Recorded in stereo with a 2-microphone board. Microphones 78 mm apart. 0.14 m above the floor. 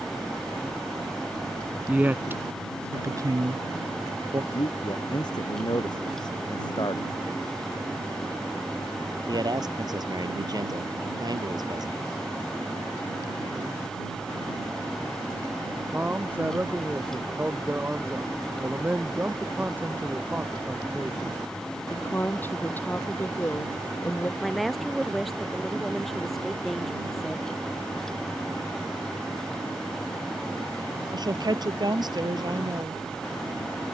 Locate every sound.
1.9 s a woman speaking: 15° right (ahead or behind); by 4.4 s 55° right (ahead or behind)
4.5 s a man speaking: 65° left (ahead or behind)
9.3 s a man speaking: 60° right (ahead or behind)
15.9 s a man speaking: 25° right (ahead or behind)
21.9 s a woman speaking: 25° left (ahead or behind)
24.4 s a woman speaking: centre (ahead or behind)
31.1 s a woman speaking: 65° right (ahead or behind)